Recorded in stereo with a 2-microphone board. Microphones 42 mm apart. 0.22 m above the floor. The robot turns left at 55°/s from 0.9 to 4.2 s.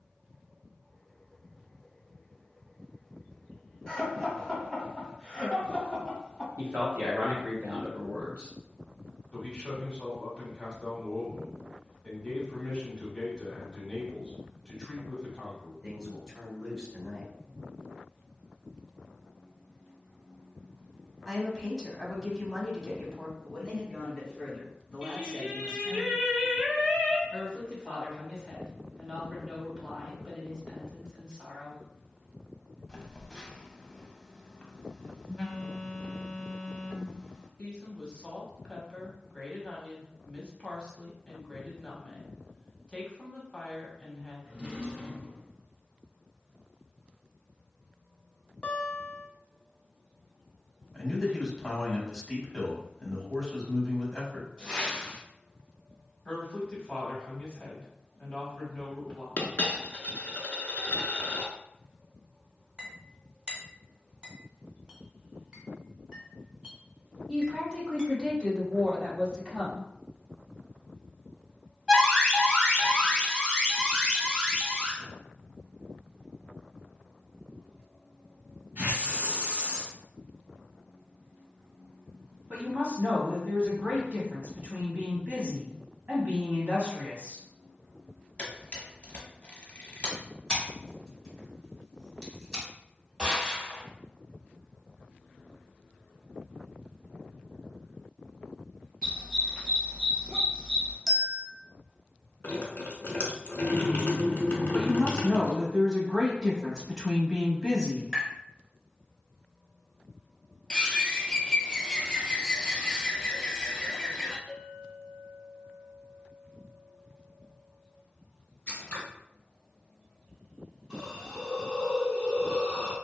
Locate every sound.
3.9 s laughter: 20° left (ahead or behind), 1.5 m; by 6.5 s 10° left (ahead or behind), 1.5 m
6.6 s a man speaking: 40° right (ahead or behind), 1.3 m
9.3 s a man speaking: 20° left (ahead or behind), 1.2 m
15.8 s a man speaking: 5° right (ahead or behind), 1.9 m
21.2 s a woman speaking: 5° left (ahead or behind), 1.1 m
23.4 s a man speaking: 5° left (ahead or behind), 1.7 m
25.0 s singing: 20° right (ahead or behind), 0.7 m
27.3 s a woman speaking: 15° right (ahead or behind), 1.7 m
32.9 s a phone buzzing: 15° left (ahead or behind), 0.5 m
37.6 s a woman speaking: 20° left (ahead or behind), 1.0 m
44.5 s a drawer: 25° right (ahead or behind), 1.4 m
48.6 s a guitar: 35° left (ahead or behind), 0.5 m
50.9 s a man speaking: 5° left (ahead or behind), 1.0 m
54.6 s a whoosh: 10° left (ahead or behind), 1.3 m
56.2 s a woman speaking: 10° left (ahead or behind), 1.1 m
59.4 s a dropped coin: 45° left (ahead or behind), 0.5 m
62.8 s a clink: 25° right (ahead or behind), 1.3 m
67.3 s a woman speaking: 15° right (ahead or behind), 1.7 m
71.9 s an alarm: centre (ahead or behind), 1.3 m
78.8 s a hiss: 45° right (ahead or behind), 0.8 m
82.5 s a woman speaking: 35° right (ahead or behind), 1.4 m
88.4 s a camera shutter: 30° left (ahead or behind), 1.0 m
90.5 s scissors: 10° left (ahead or behind), 1.3 m
93.2 s a gunshot: 5° right (ahead or behind), 1.9 m
99.0 s a dog barking: 5° left (ahead or behind), 1.8 m
101.1 s a bell: 15° left (ahead or behind), 0.6 m
102.4 s dripping: 50° left (ahead or behind), 0.7 m
104.7 s a woman speaking: 10° right (ahead or behind), 1.0 m
108.1 s tapping: 15° right (ahead or behind), 1.3 m
110.7 s a bird: 15° left (ahead or behind), 0.6 m
114.5 s a clink: 15° left (ahead or behind), 1.4 m
118.7 s scissors: 40° left (ahead or behind), 0.9 m
120.9 s a hiss: 20° right (ahead or behind), 1.0 m